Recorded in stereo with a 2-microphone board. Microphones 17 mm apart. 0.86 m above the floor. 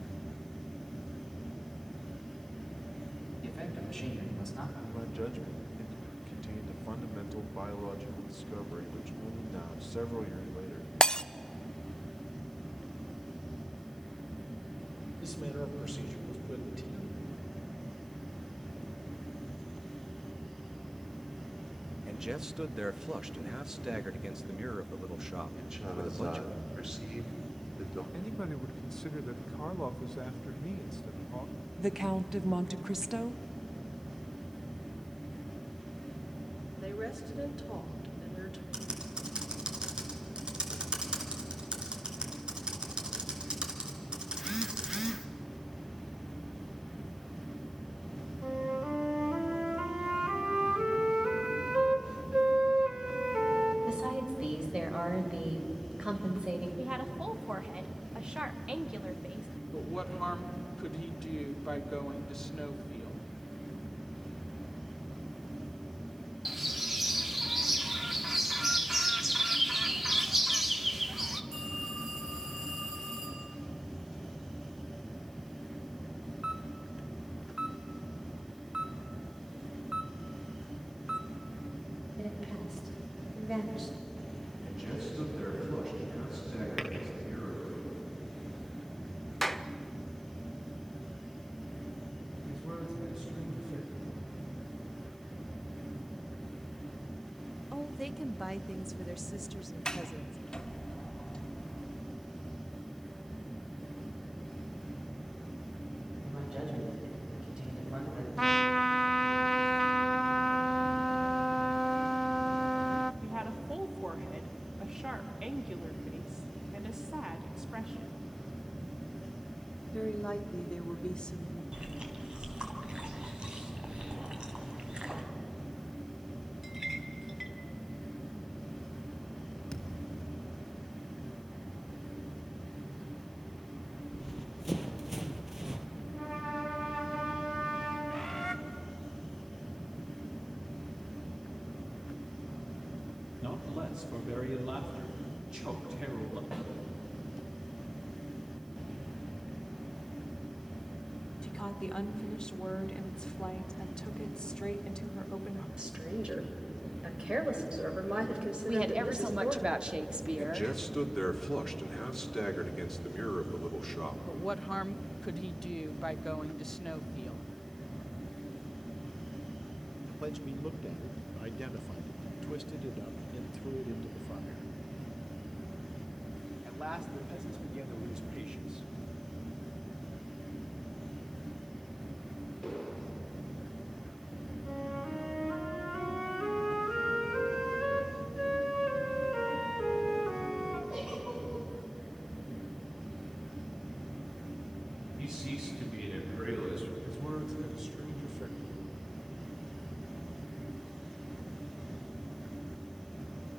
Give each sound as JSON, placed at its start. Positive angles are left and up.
{"t": 3.4, "sound": "a man speaking", "side_deg": 5, "distance_m": 5.0}
{"t": 4.8, "sound": "a man speaking", "side_deg": -10, "distance_m": 1.2}
{"t": 11.0, "sound": "breaking glass", "side_deg": 55, "distance_m": 0.6}
{"t": 15.2, "sound": "a man speaking", "side_deg": -15, "distance_m": 3.5}
{"t": 22.1, "sound": "a man speaking", "side_deg": -30, "distance_m": 0.7}
{"t": 25.6, "sound": "a man speaking", "side_deg": -40, "distance_m": 2.5}
{"t": 28.1, "sound": "a man speaking", "side_deg": 25, "distance_m": 0.8}
{"t": 31.8, "sound": "a woman speaking", "side_deg": -20, "distance_m": 0.8}
{"t": 36.8, "sound": "a woman speaking", "side_deg": -15, "distance_m": 2.5}
{"t": 38.7, "sound": "typing on a keyboard", "side_deg": -75, "distance_m": 3.0}
{"t": 44.3, "sound": "a phone buzzing", "side_deg": -15, "distance_m": 0.9}
{"t": 48.4, "sound": "a flute", "side_deg": -60, "distance_m": 1.8}
{"t": 53.9, "sound": "a woman speaking", "side_deg": -65, "distance_m": 3.5}
{"t": 56.8, "sound": "a woman speaking", "side_deg": -60, "distance_m": 1.6}
{"t": 59.7, "sound": "a woman speaking", "side_deg": 20, "distance_m": 2.0}
{"t": 66.5, "sound": "a bird", "side_deg": -15, "distance_m": 1.4}
{"t": 71.5, "sound": "a phone ringing", "side_deg": -35, "distance_m": 9.5}
{"t": 76.4, "sound": "a camera shutter", "side_deg": -60, "distance_m": 1.6}
{"t": 82.2, "sound": "a woman speaking", "side_deg": -25, "distance_m": 4.5}
{"t": 84.6, "sound": "a man speaking", "side_deg": -25, "distance_m": 9.5}
{"t": 86.8, "sound": "tapping", "side_deg": -20, "distance_m": 3.0}
{"t": 89.4, "sound": "a clap", "side_deg": 5, "distance_m": 1.1}
{"t": 92.5, "sound": "a man speaking", "side_deg": -35, "distance_m": 3.5}
{"t": 97.7, "sound": "a woman speaking", "side_deg": -5, "distance_m": 0.8}
{"t": 99.8, "sound": "a sliding door", "side_deg": 45, "distance_m": 1.3}
{"t": 106.2, "sound": "a man speaking", "side_deg": -60, "distance_m": 6.0}
{"t": 108.4, "sound": "a trumpet", "side_deg": 5, "distance_m": 0.8}
{"t": 113.2, "sound": "a woman speaking", "side_deg": -30, "distance_m": 1.4}
{"t": 119.9, "sound": "a woman speaking", "side_deg": 65, "distance_m": 1.4}
{"t": 121.7, "sound": "chewing", "side_deg": -80, "distance_m": 3.0}
{"t": 126.6, "sound": "a clink", "side_deg": -25, "distance_m": 1.7}
{"t": 129.7, "sound": "a thud", "side_deg": 40, "distance_m": 1.4}
{"t": 134.1, "sound": "running footsteps", "side_deg": 5, "distance_m": 1.5}
{"t": 136.1, "sound": "a trumpet", "side_deg": -55, "distance_m": 7.0}
{"t": 138.1, "sound": "a bird", "side_deg": 10, "distance_m": 1.5}
{"t": 143.4, "sound": "a man speaking", "side_deg": -50, "distance_m": 2.5}
{"t": 146.5, "sound": "a snare drum", "side_deg": -20, "distance_m": 7.5}
{"t": 151.4, "sound": "a woman speaking", "side_deg": 55, "distance_m": 1.6}
{"t": 155.8, "sound": "a woman speaking", "side_deg": -80, "distance_m": 3.5}
{"t": 158.7, "sound": "a woman speaking", "side_deg": -70, "distance_m": 1.4}
{"t": 160.4, "sound": "a man speaking", "side_deg": 10, "distance_m": 2.5}
{"t": 164.3, "sound": "a woman speaking", "side_deg": 25, "distance_m": 0.5}
{"t": 170.2, "sound": "a man speaking", "side_deg": -20, "distance_m": 0.6}
{"t": 176.7, "sound": "a man speaking", "side_deg": -50, "distance_m": 1.7}
{"t": 182.6, "sound": "an explosion", "side_deg": 20, "distance_m": 4.5}
{"t": 184.7, "sound": "a flute", "side_deg": -20, "distance_m": 3.0}
{"t": 190.9, "sound": "a giggle", "side_deg": -55, "distance_m": 6.5}
{"t": 195.2, "sound": "a man speaking", "side_deg": -40, "distance_m": 6.5}
{"t": 197.0, "sound": "a man speaking", "side_deg": -30, "distance_m": 3.0}